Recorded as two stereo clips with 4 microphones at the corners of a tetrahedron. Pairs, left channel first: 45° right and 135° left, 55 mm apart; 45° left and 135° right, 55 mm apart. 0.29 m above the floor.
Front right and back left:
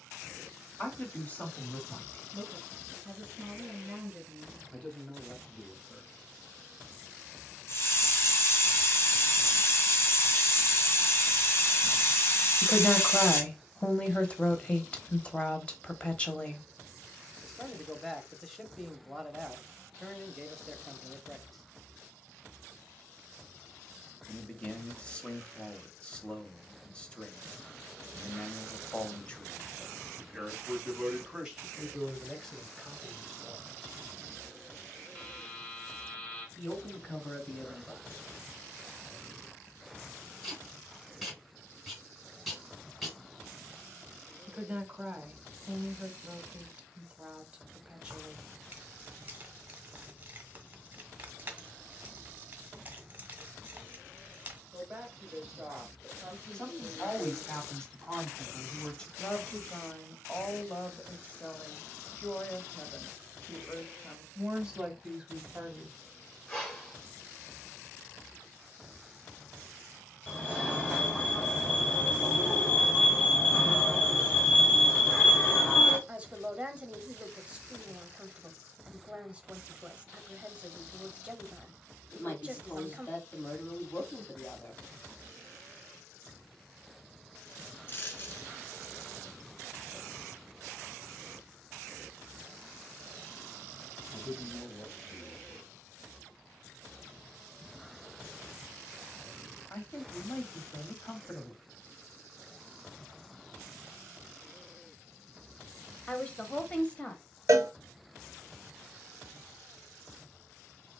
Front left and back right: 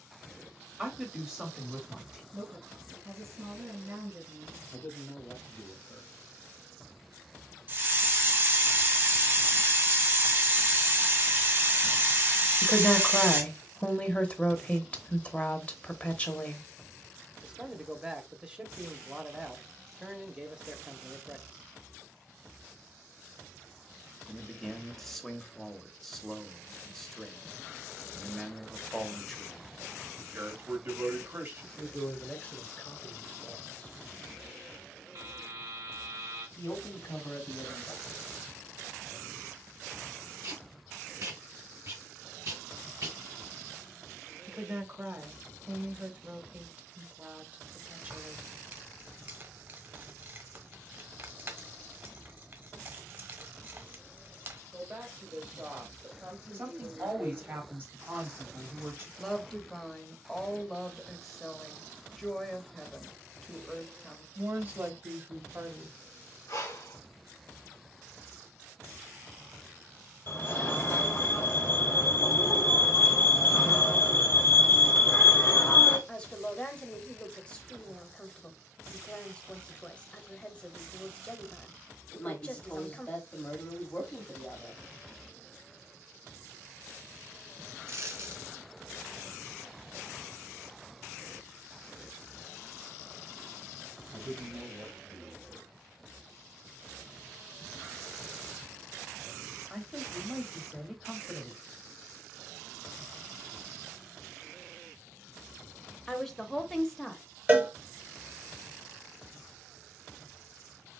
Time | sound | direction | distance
0.8 | a woman speaking | 65° right | 1.7 m
2.3 | a woman speaking | 170° right | 2 m
4.7 | a man speaking | 20° left | 1.5 m
7.7 | a hiss | 85° right | 1.5 m
12.6 | a woman speaking | straight ahead | 0.9 m
17.4 | a man speaking | 130° right | 0.9 m
24.3 | a man speaking | 40° right | 1.0 m
30.2 | a man speaking | 150° right | 2 m
31.8 | a man speaking | 30° left | 1.0 m
35.1 | a buzzer | 110° right | 1.9 m
36.6 | a man speaking | 20° left | 3 m
40.4 | tape being pulled | 135° right | 3 m
44.5 | a woman speaking | 165° right | 1.0 m
48.0 | keys jangling | 170° right | 1.3 m
54.7 | a woman speaking | 160° right | 1.3 m
56.5 | a woman speaking | 115° right | 2.0 m
59.2 | a woman speaking | 45° right | 1.1 m
64.3 | a woman speaking | 160° right | 1.4 m
66.5 | breathing | 25° left | 2.5 m
70.3 | a fire alarm | 15° left | 2.5 m
76.1 | a woman speaking | 100° left | 1.0 m
82.1 | a woman speaking | 10° right | 1.9 m
87.9 | a dropped coin | 95° right | 1.3 m
94.1 | a man speaking | 95° right | 1.7 m
99.7 | a man speaking | 60° right | 1.5 m
106.1 | a woman speaking | 40° right | 0.9 m
107.5 | a cowbell | 165° left | 0.7 m